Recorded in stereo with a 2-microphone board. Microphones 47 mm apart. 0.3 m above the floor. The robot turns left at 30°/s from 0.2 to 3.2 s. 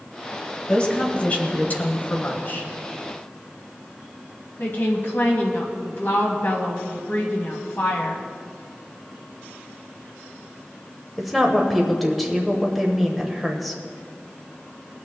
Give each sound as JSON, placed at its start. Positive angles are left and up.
{"t": 0.7, "sound": "a woman speaking", "azimuth_deg": 145, "distance_m": 1.1}
{"t": 4.6, "sound": "a woman speaking", "side_deg": 55, "distance_m": 1.6}
{"t": 11.2, "sound": "a woman speaking", "side_deg": 0, "distance_m": 0.8}